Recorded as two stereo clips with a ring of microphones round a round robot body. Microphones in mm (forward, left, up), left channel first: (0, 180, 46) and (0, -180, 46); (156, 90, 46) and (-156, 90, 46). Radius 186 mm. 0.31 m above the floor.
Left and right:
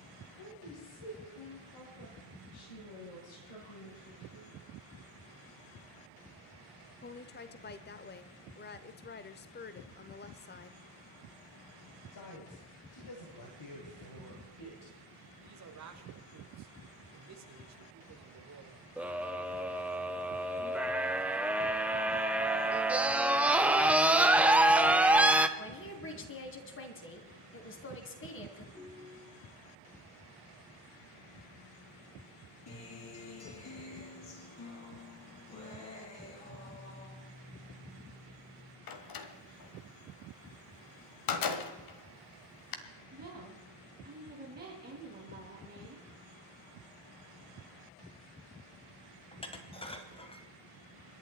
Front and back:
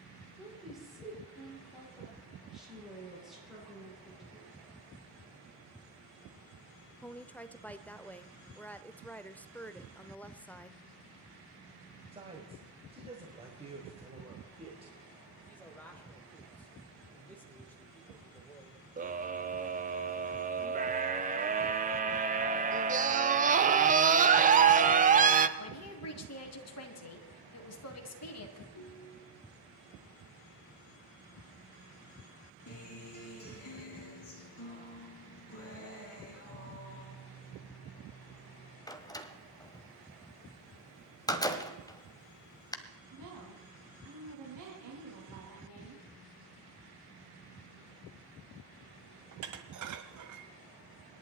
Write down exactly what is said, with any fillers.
What do you see? Can't help it. She wailed, struggling with her tongue. Pony tried to bite that way, whereat its rider spurred it on the left side. Besides, she doesn't like you to tell her a bit. These are rational fools. This age, the people of the world. When he had reached the age of twenty, it was thought expedient for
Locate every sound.
0.4 s a woman speaking: 90° left, 8 m
7.0 s a woman speaking: 80° left, 0.9 m
12.1 s a man speaking: 110° left, 2.5 m
15.4 s a man speaking: 80° right, 1.5 m
19.0 s a scream: 170° right, 1.0 m
25.6 s a man speaking: 35° left, 2.5 m
28.8 s a ringtone: 10° left, 1.7 m
32.7 s a guitar: 40° left, 5.5 m
38.9 s a door slam: 75° left, 1.6 m
43.1 s a woman speaking: 155° right, 3.5 m
49.3 s dishes clattering: 165° left, 1.7 m